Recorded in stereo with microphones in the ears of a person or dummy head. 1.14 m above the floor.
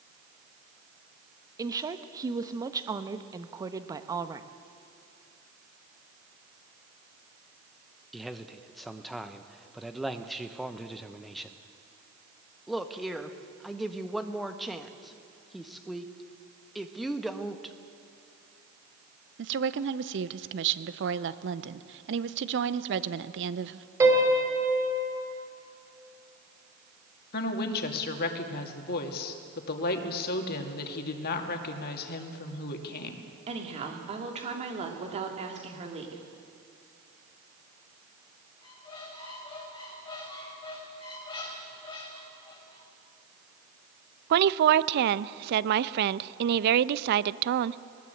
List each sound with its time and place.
1.6 s a woman speaking: 20° right (ahead or behind), 0.9 m
8.1 s a man speaking: centre (ahead or behind), 1.0 m
12.7 s a woman speaking: centre (ahead or behind), 1.3 m
19.4 s a woman speaking: 55° right (ahead or behind), 0.7 m
24.0 s a piano: 15° right (ahead or behind), 3.5 m
27.3 s a woman speaking: 55° left (ahead or behind), 2.5 m
33.5 s a woman speaking: 35° right (ahead or behind), 3 m
38.6 s a squeak: 25° left (ahead or behind), 3.5 m
44.3 s a woman speaking: 60° right (ahead or behind), 0.6 m